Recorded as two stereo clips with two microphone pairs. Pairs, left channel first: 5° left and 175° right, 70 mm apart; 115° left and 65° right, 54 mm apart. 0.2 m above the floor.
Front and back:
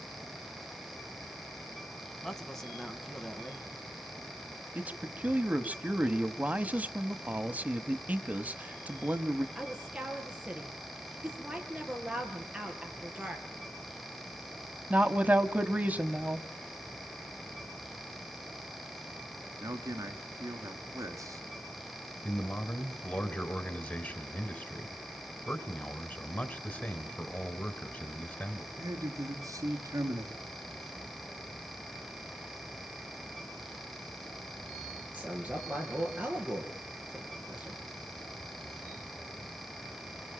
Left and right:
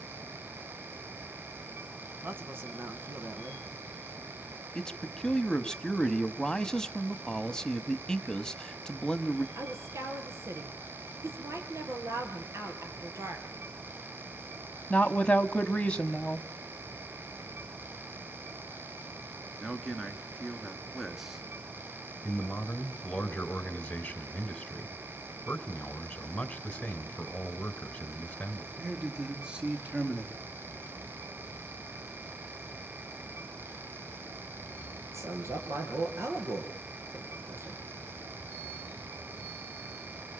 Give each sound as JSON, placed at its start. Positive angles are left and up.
{"t": 2.2, "sound": "a man speaking", "azimuth_deg": -75, "distance_m": 2.0}
{"t": 4.8, "sound": "a man speaking", "azimuth_deg": 175, "distance_m": 1.0}
{"t": 9.6, "sound": "a woman speaking", "azimuth_deg": -95, "distance_m": 4.0}
{"t": 14.9, "sound": "a woman speaking", "azimuth_deg": 155, "distance_m": 1.1}
{"t": 19.6, "sound": "a man speaking", "azimuth_deg": -150, "distance_m": 2.0}
{"t": 22.2, "sound": "a man speaking", "azimuth_deg": 55, "distance_m": 1.9}
{"t": 28.8, "sound": "a man speaking", "azimuth_deg": -140, "distance_m": 3.5}
{"t": 35.1, "sound": "a man speaking", "azimuth_deg": -100, "distance_m": 5.0}